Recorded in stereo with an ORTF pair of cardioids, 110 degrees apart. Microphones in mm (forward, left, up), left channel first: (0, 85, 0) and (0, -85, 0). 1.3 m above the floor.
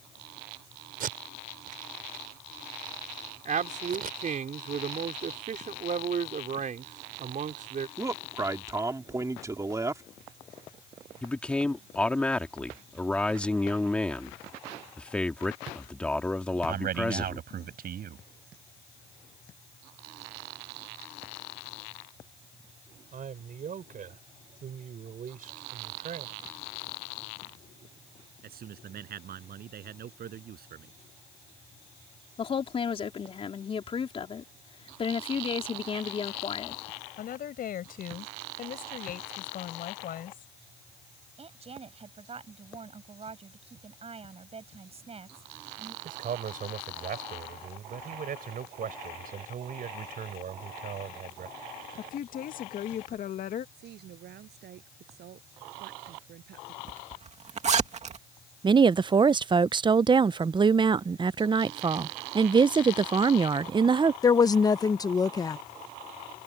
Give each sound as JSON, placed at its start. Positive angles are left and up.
{"t": 1.0, "sound": "tape being pulled", "azimuth_deg": -50}
{"t": 3.5, "sound": "a man speaking", "azimuth_deg": -45}
{"t": 8.0, "sound": "a man speaking", "azimuth_deg": -15}
{"t": 11.2, "sound": "a man speaking", "azimuth_deg": 5}
{"t": 16.7, "sound": "a man speaking", "azimuth_deg": -55}
{"t": 23.1, "sound": "a man speaking", "azimuth_deg": -50}
{"t": 28.4, "sound": "a man speaking", "azimuth_deg": -55}
{"t": 32.4, "sound": "a woman speaking", "azimuth_deg": 30}
{"t": 37.2, "sound": "a woman speaking", "azimuth_deg": 55}
{"t": 41.4, "sound": "a woman speaking", "azimuth_deg": -35}
{"t": 46.0, "sound": "a man speaking", "azimuth_deg": -50}
{"t": 52.0, "sound": "a woman speaking", "azimuth_deg": 50}
{"t": 53.8, "sound": "a woman speaking", "azimuth_deg": -65}
{"t": 56.9, "sound": "a zipper", "azimuth_deg": -40}
{"t": 58.6, "sound": "a woman speaking", "azimuth_deg": -25}
{"t": 64.2, "sound": "a woman speaking", "azimuth_deg": 20}